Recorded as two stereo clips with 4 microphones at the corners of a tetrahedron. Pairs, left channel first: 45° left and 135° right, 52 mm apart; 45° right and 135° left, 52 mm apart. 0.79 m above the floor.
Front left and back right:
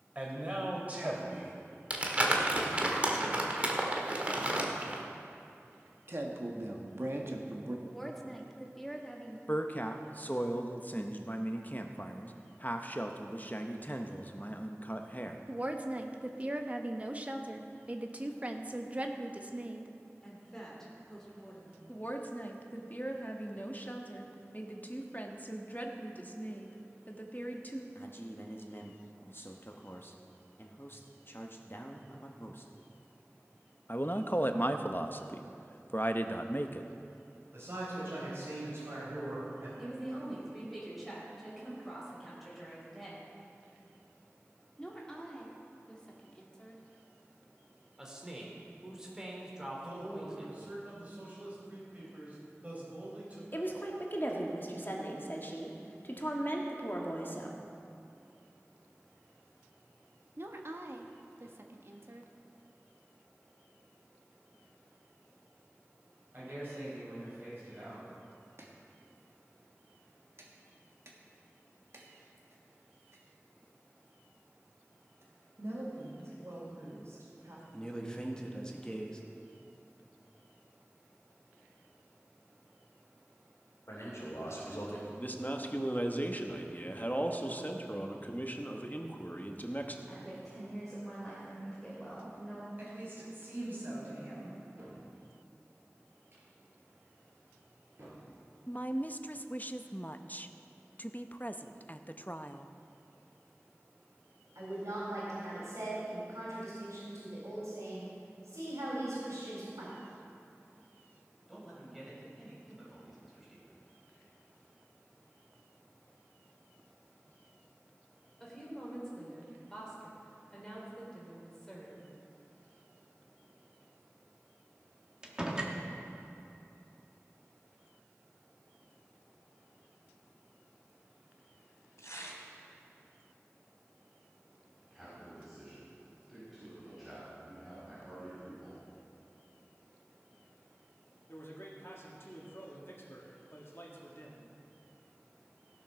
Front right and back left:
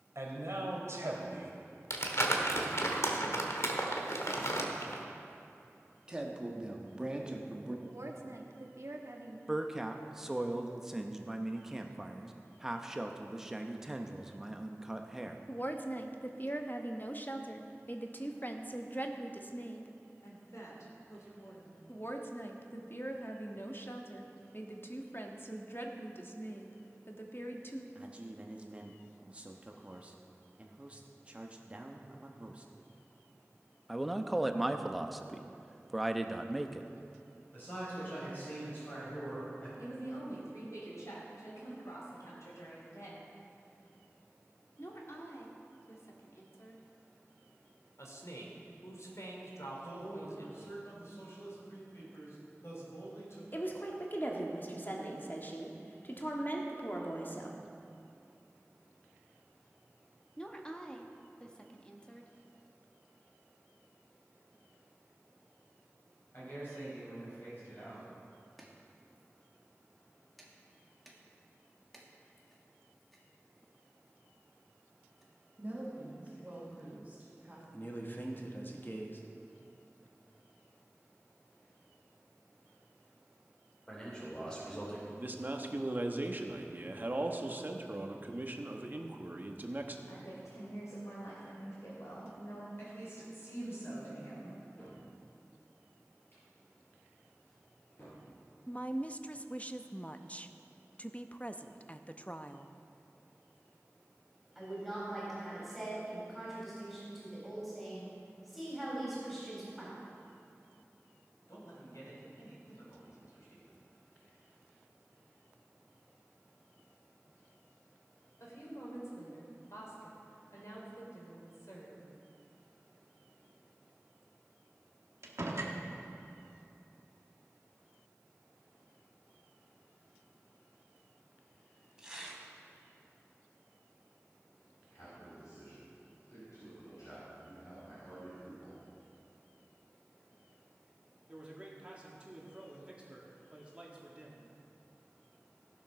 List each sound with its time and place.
0.1 s a man speaking: 165° left, 3 m
1.9 s crumpling: 75° right, 1.3 m
6.1 s a man speaking: 155° right, 1.4 m
7.8 s a woman speaking: 125° left, 1.3 m
9.5 s a man speaking: 60° left, 0.7 m
15.5 s a woman speaking: 80° right, 0.9 m
20.2 s a woman speaking: 35° right, 3 m
21.9 s a woman speaking: 10° right, 1.1 m
27.9 s a man speaking: 70° left, 0.9 m
33.9 s a man speaking: 45° left, 0.6 m
37.5 s a man speaking: 100° right, 3.5 m
39.8 s a woman speaking: 50° right, 5 m
44.8 s a woman speaking: 30° right, 2 m
48.0 s a man speaking: 60° right, 2 m
49.8 s a man speaking: 75° right, 4 m
53.5 s a woman speaking: straight ahead, 1.5 m
60.4 s a woman speaking: 115° right, 1.1 m
66.3 s a man speaking: 95° right, 5.5 m
68.6 s chopping: 135° right, 1.6 m
75.6 s a woman speaking: 155° right, 3 m
77.7 s a man speaking: 25° right, 1.4 m
83.9 s a man speaking: 30° left, 3 m
85.2 s a man speaking: 90° left, 1.0 m
90.1 s a woman speaking: 45° right, 2.5 m
92.8 s a woman speaking: 85° right, 5 m
94.8 s a cupboard door: 95° right, 5 m
98.7 s a woman speaking: 5° left, 0.5 m
104.5 s a woman speaking: 135° right, 4 m
111.5 s a man speaking: 50° right, 5 m
118.4 s a woman speaking: 35° right, 3.5 m
125.2 s a door slam: 150° left, 1.3 m
132.0 s tearing paper: 55° left, 2 m
134.9 s a man speaking: 50° right, 5.5 m
141.3 s a man speaking: 70° left, 1.7 m